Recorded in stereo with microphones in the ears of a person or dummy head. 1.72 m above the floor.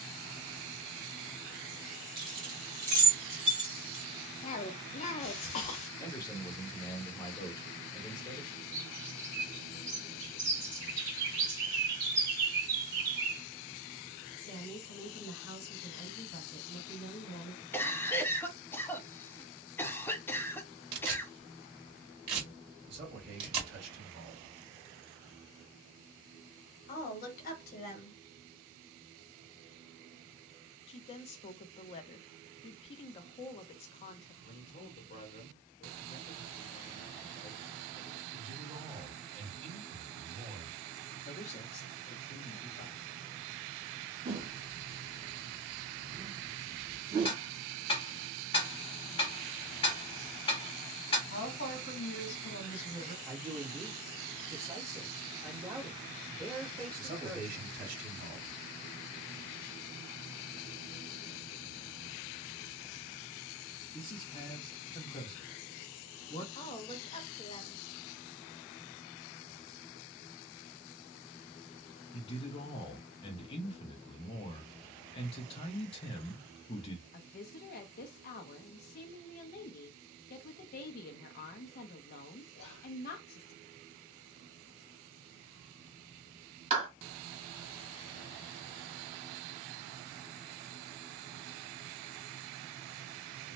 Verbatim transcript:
Henderson was in command of my boat, and instead of... Sammy coming from the house with an empty bucket met the young man at the The supplication touched him all. All looked up to them. He then spoke of the letter, repeating the whole of its content. When he told the brethren, they commended him. He did it all, and infinitely more. Ever since eighteen ninety-five. How far from here is Columbus River? I do indeed. Decisive, undoubted, barefaced. The supplication touched him all. This is past and present. What? All looked up to them. He did it all, and infinitely more. And to Tiny Tim, who did... A visitor at this hour, and seemingly a lady, yet with a baby in her arms and alone, and not to see...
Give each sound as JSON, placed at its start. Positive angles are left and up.
{"t": 2.2, "sound": "keys jangling", "side_deg": -30, "distance_m": 1.8}
{"t": 4.4, "sound": "a cough", "side_deg": 30, "distance_m": 0.5}
{"t": 6.0, "sound": "a man speaking", "side_deg": 20, "distance_m": 1.0}
{"t": 8.7, "sound": "a bird", "side_deg": -20, "distance_m": 1.6}
{"t": 14.4, "sound": "a woman speaking", "side_deg": 60, "distance_m": 1.4}
{"t": 17.7, "sound": "a cough", "side_deg": 15, "distance_m": 0.7}
{"t": 20.9, "sound": "tearing paper", "side_deg": -30, "distance_m": 1.8}
{"t": 22.9, "sound": "a man speaking", "side_deg": -65, "distance_m": 1.3}
{"t": 26.9, "sound": "a woman speaking", "side_deg": 55, "distance_m": 1.3}
{"t": 30.9, "sound": "a woman speaking", "side_deg": 35, "distance_m": 0.5}
{"t": 34.4, "sound": "a man speaking", "side_deg": 50, "distance_m": 1.1}
{"t": 38.3, "sound": "a man speaking", "side_deg": -30, "distance_m": 1.7}
{"t": 41.1, "sound": "a man speaking", "side_deg": 45, "distance_m": 0.7}
{"t": 44.2, "sound": "a whoosh", "side_deg": -55, "distance_m": 1.8}
{"t": 47.2, "sound": "ticking", "side_deg": 25, "distance_m": 0.5}
{"t": 51.3, "sound": "a woman speaking", "side_deg": 65, "distance_m": 1.4}
{"t": 53.2, "sound": "a man speaking", "side_deg": -25, "distance_m": 1.1}
{"t": 57.0, "sound": "a man speaking", "side_deg": -55, "distance_m": 1.7}
{"t": 63.9, "sound": "a man speaking", "side_deg": 20, "distance_m": 0.5}
{"t": 66.5, "sound": "a woman speaking", "side_deg": 30, "distance_m": 1.0}
{"t": 72.1, "sound": "a man speaking", "side_deg": 30, "distance_m": 0.6}
{"t": 77.1, "sound": "a woman speaking", "side_deg": 55, "distance_m": 0.6}
{"t": 82.5, "sound": "whispering", "side_deg": 75, "distance_m": 0.5}
{"t": 86.7, "sound": "a clap", "side_deg": -40, "distance_m": 1.9}